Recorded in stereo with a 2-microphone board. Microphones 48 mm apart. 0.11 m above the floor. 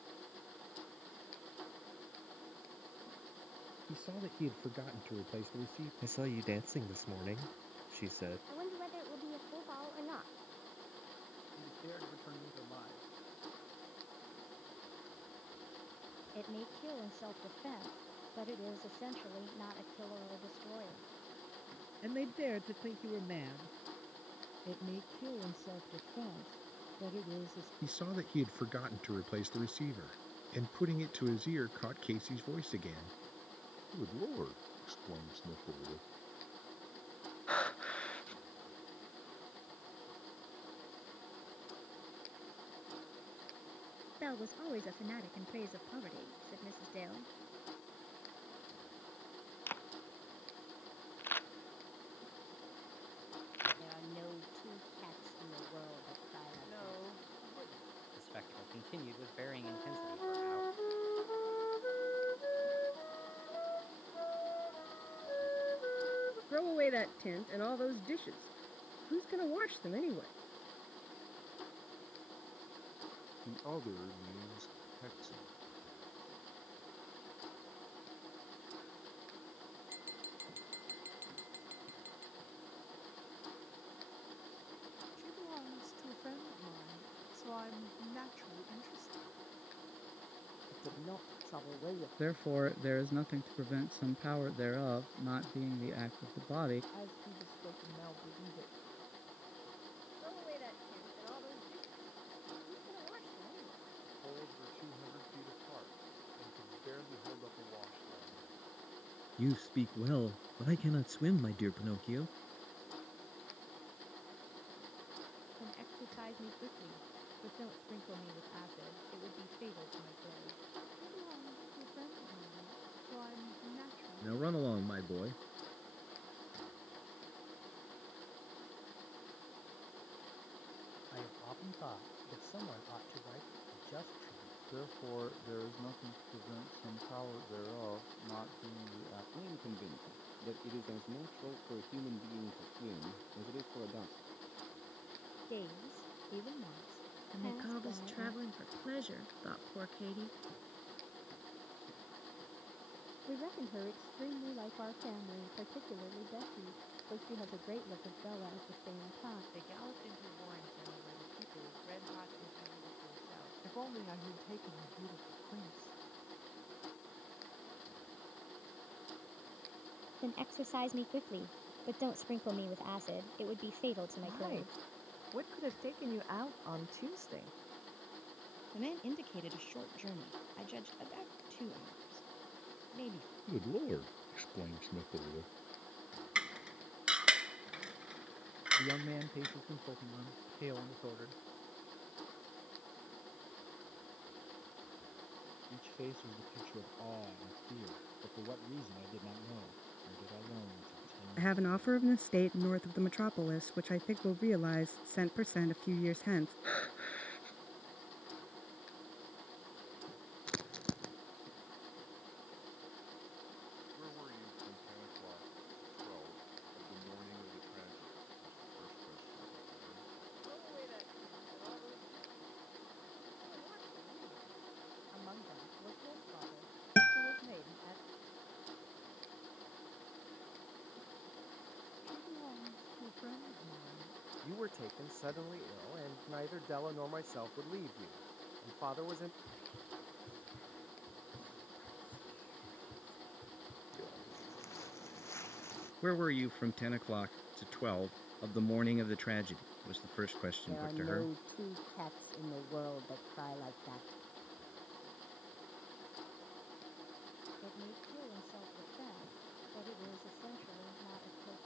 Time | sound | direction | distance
3.9 | a man speaking | 20° right (ahead or behind) | ?
6.0 | a man speaking | 50° right (ahead or behind) | ?
8.5 | a woman speaking | 35° right (ahead or behind) | ?
11.6 | a man speaking | 65° left (ahead or behind) | ?
16.3 | a woman speaking | 5° left (ahead or behind) | ?
22.0 | a man speaking | 30° right (ahead or behind) | ?
24.6 | a woman speaking | 10° right (ahead or behind) | ?
27.8 | a man speaking | 25° right (ahead or behind) | ?
33.9 | a man speaking | 5° right (ahead or behind) | ?
37.5 | breathing | 25° left (ahead or behind) | ?
44.2 | a woman speaking | 30° right (ahead or behind) | ?
49.7 | a camera shutter | 50° left (ahead or behind) | ?
53.8 | a woman speaking | 10° left (ahead or behind) | ?
56.6 | a woman speaking | 30° left (ahead or behind) | ?
58.2 | a man speaking | centre (ahead or behind) | ?
59.6 | a flute | 55° left (ahead or behind) | ?
66.5 | a woman speaking | 35° left (ahead or behind) | ?
73.5 | a man speaking | 10° left (ahead or behind) | ?
79.9 | tapping | 50° right (ahead or behind) | ?
85.2 | a woman speaking | 5° right (ahead or behind) | ?
90.7 | a woman speaking | 55° left (ahead or behind) | ?
92.2 | a man speaking | 30° right (ahead or behind) | ?
96.9 | a woman speaking | 55° left (ahead or behind) | ?
100.2 | a woman speaking | 5° right (ahead or behind) | ?
104.0 | a man speaking | 30° right (ahead or behind) | ?
109.4 | a man speaking | 5° left (ahead or behind) | ?
115.6 | a woman speaking | 10° right (ahead or behind) | ?
120.9 | a woman speaking | 35° right (ahead or behind) | ?
124.2 | a man speaking | 20° right (ahead or behind) | ?
131.1 | a man speaking | 55° left (ahead or behind) | ?
134.7 | a man speaking | 40° left (ahead or behind) | ?
139.3 | a man speaking | 40° right (ahead or behind) | ?
145.5 | a woman speaking | 60° left (ahead or behind) | ?
147.3 | a woman speaking | 20° right (ahead or behind) | ?
153.3 | a woman speaking | 20° right (ahead or behind) | ?
159.5 | a woman speaking | centre (ahead or behind) | ?
163.6 | a woman speaking | 25° left (ahead or behind) | ?
170.2 | a woman speaking | 60° right (ahead or behind) | ?
174.2 | a woman speaking | 80° right | ?
178.7 | a woman speaking | 20° left (ahead or behind) | ?
183.5 | a man speaking | 30° left (ahead or behind) | ?
186.3 | dishes clattering | 20° right (ahead or behind) | ?
188.8 | a man speaking | 60° right (ahead or behind) | ?
195.7 | a man speaking | 25° right (ahead or behind) | ?
201.4 | a woman speaking | 30° left (ahead or behind) | ?
206.6 | breathing | 30° left (ahead or behind) | ?
210.5 | a crack | 20° left (ahead or behind) | ?
214.0 | a man speaking | 75° right (ahead or behind) | ?
220.5 | a woman speaking | 25° right (ahead or behind) | ?
225.1 | a woman speaking | 75° right (ahead or behind) | ?
227.0 | a guitar | 30° left (ahead or behind) | ?
232.0 | a woman speaking | 20° left (ahead or behind) | ?
234.4 | a man speaking | 55° right (ahead or behind) | ?
239.4 | whispering | 40° left (ahead or behind) | ?
243.9 | footsteps | 85° left | ?
246.0 | a man speaking | 25° left (ahead or behind) | ?
250.7 | a woman speaking | 35° left (ahead or behind) | ?
257.6 | a woman speaking | 55° left (ahead or behind) | ?